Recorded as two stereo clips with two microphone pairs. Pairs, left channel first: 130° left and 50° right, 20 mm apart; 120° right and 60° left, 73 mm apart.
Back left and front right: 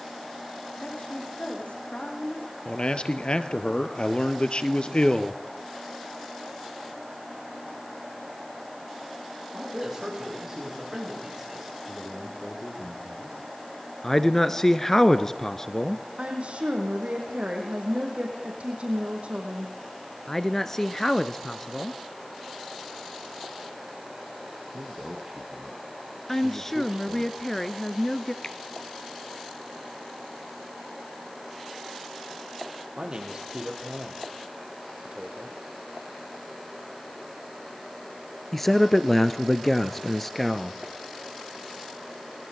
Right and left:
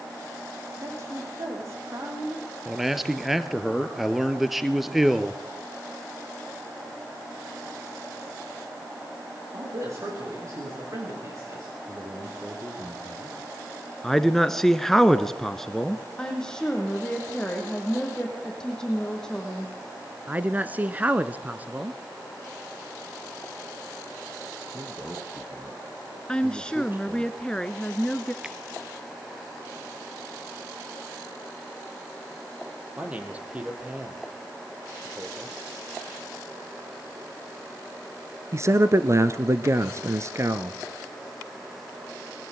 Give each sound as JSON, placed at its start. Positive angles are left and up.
{"t": 0.8, "sound": "a woman speaking", "azimuth_deg": 105, "distance_m": 7.0}
{"t": 2.6, "sound": "a man speaking", "azimuth_deg": 145, "distance_m": 1.9}
{"t": 9.5, "sound": "a man speaking", "azimuth_deg": 15, "distance_m": 9.5}
{"t": 11.9, "sound": "a man speaking", "azimuth_deg": 115, "distance_m": 4.5}
{"t": 14.0, "sound": "a man speaking", "azimuth_deg": 155, "distance_m": 1.2}
{"t": 16.2, "sound": "a woman speaking", "azimuth_deg": -40, "distance_m": 5.5}
{"t": 20.3, "sound": "a man speaking", "azimuth_deg": 85, "distance_m": 1.1}
{"t": 24.7, "sound": "a man speaking", "azimuth_deg": 0, "distance_m": 3.0}
{"t": 26.3, "sound": "a woman speaking", "azimuth_deg": 175, "distance_m": 1.2}
{"t": 28.4, "sound": "a finger snap", "azimuth_deg": 125, "distance_m": 1.7}
{"t": 33.0, "sound": "a man speaking", "azimuth_deg": -10, "distance_m": 3.5}
{"t": 38.5, "sound": "a man speaking", "azimuth_deg": 50, "distance_m": 1.4}